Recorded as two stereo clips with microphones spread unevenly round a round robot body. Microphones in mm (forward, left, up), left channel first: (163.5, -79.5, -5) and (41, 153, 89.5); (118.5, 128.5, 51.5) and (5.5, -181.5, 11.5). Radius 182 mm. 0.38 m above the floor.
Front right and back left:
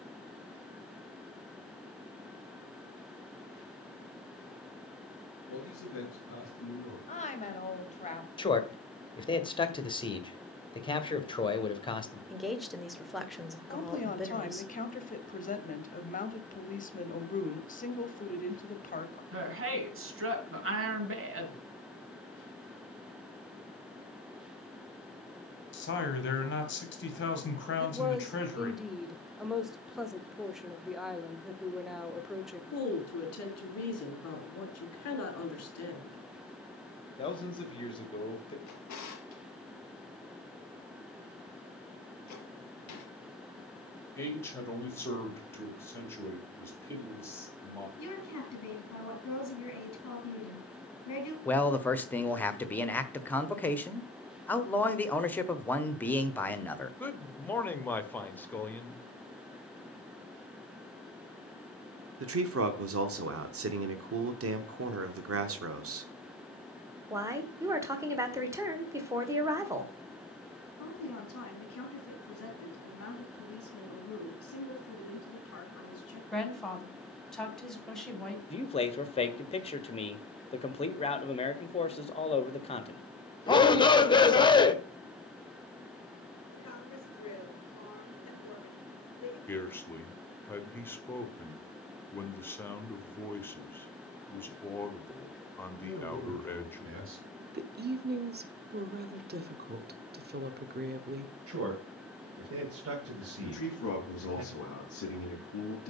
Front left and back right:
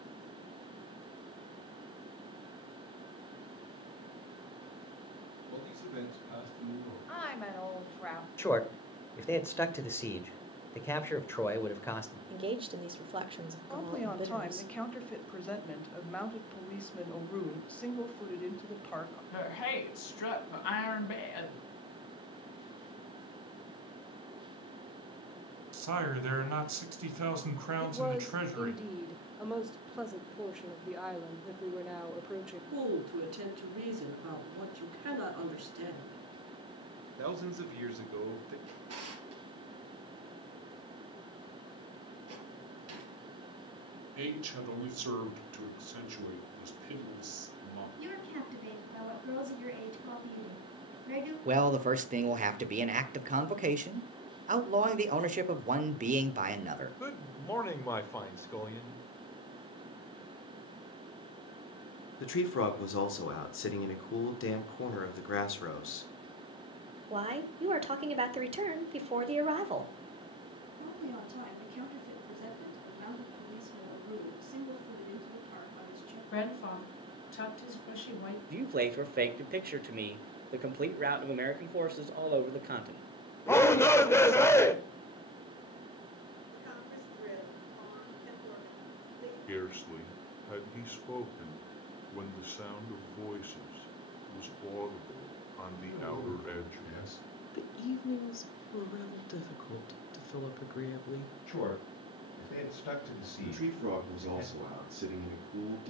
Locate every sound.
5.5 s a man speaking: 90° right, 4 m
7.1 s a woman speaking: 20° right, 2.5 m
8.4 s a man speaking: 15° right, 1.6 m
12.3 s a woman speaking: 90° right, 0.9 m
13.7 s a woman speaking: 20° right, 1.7 m
19.3 s a woman speaking: 75° left, 3 m
25.7 s a man speaking: 85° right, 2.5 m
27.8 s a woman speaking: 45° right, 0.8 m
32.7 s a woman speaking: 65° right, 4 m
37.2 s a man speaking: 105° right, 1.7 m
38.7 s a drawer: 65° right, 3.5 m
44.2 s a man speaking: 125° right, 1.9 m
48.0 s a woman speaking: 55° right, 5.5 m
51.5 s a man speaking: 95° right, 0.9 m
57.0 s a man speaking: 20° right, 1.2 m
62.2 s a man speaking: 95° left, 1.1 m
67.1 s a woman speaking: 130° right, 1.3 m
70.8 s a woman speaking: 50° right, 4 m
76.3 s a woman speaking: 20° left, 3.5 m
78.5 s a man speaking: 75° right, 1.3 m
83.5 s a shout: 15° right, 1.1 m
86.5 s a woman speaking: 55° right, 5 m
89.5 s a man speaking: 20° right, 1.6 m
95.8 s a man speaking: 70° left, 3.5 m
97.4 s a woman speaking: 60° left, 1.1 m
101.5 s a man speaking: 80° left, 2 m
103.4 s a man speaking: 50° right, 4 m